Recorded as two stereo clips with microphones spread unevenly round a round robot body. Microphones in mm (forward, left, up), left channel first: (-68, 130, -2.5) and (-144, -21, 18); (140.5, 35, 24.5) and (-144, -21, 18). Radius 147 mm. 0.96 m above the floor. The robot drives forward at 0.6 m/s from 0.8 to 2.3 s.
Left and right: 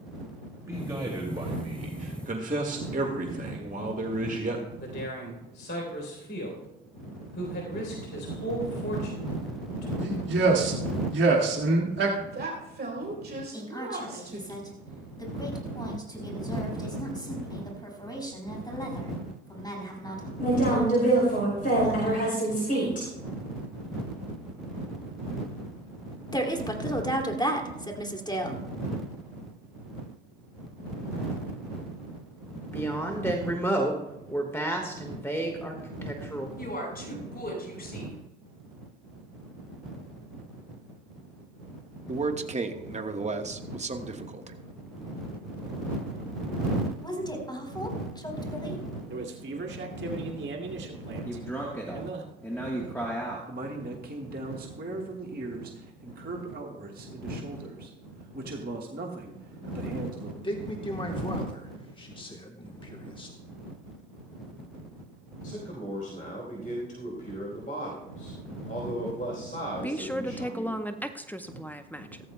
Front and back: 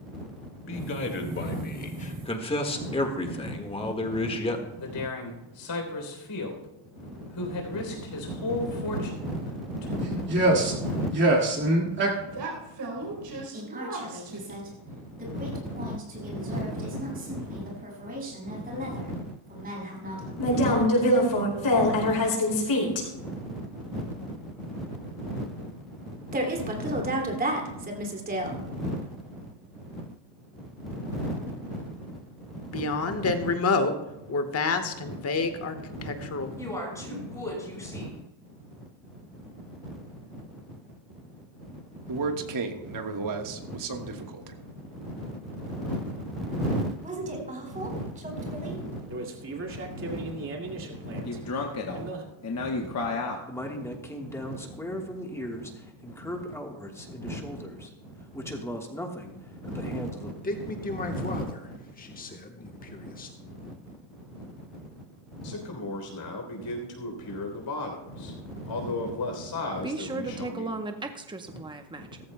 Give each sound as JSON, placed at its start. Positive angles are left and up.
{"t": 0.7, "sound": "a man speaking", "azimuth_deg": -35, "distance_m": 2.0}
{"t": 4.8, "sound": "a man speaking", "azimuth_deg": 25, "distance_m": 3.5}
{"t": 10.0, "sound": "a man speaking", "azimuth_deg": -115, "distance_m": 2.0}
{"t": 12.2, "sound": "a woman speaking", "azimuth_deg": -140, "distance_m": 3.5}
{"t": 13.5, "sound": "a woman speaking", "azimuth_deg": 130, "distance_m": 6.5}
{"t": 20.4, "sound": "a woman speaking", "azimuth_deg": 5, "distance_m": 5.0}
{"t": 26.3, "sound": "a woman speaking", "azimuth_deg": 130, "distance_m": 2.5}
{"t": 32.7, "sound": "a woman speaking", "azimuth_deg": -5, "distance_m": 1.2}
{"t": 36.6, "sound": "a woman speaking", "azimuth_deg": 90, "distance_m": 5.5}
{"t": 42.1, "sound": "a man speaking", "azimuth_deg": -165, "distance_m": 1.4}
{"t": 47.0, "sound": "a woman speaking", "azimuth_deg": 125, "distance_m": 3.5}
{"t": 49.1, "sound": "a man speaking", "azimuth_deg": -120, "distance_m": 2.5}
{"t": 51.2, "sound": "a man speaking", "azimuth_deg": -15, "distance_m": 1.0}
{"t": 53.5, "sound": "a man speaking", "azimuth_deg": -70, "distance_m": 1.3}
{"t": 60.4, "sound": "a man speaking", "azimuth_deg": 50, "distance_m": 1.0}
{"t": 65.4, "sound": "a man speaking", "azimuth_deg": 0, "distance_m": 3.5}
{"t": 69.8, "sound": "a woman speaking", "azimuth_deg": 130, "distance_m": 0.7}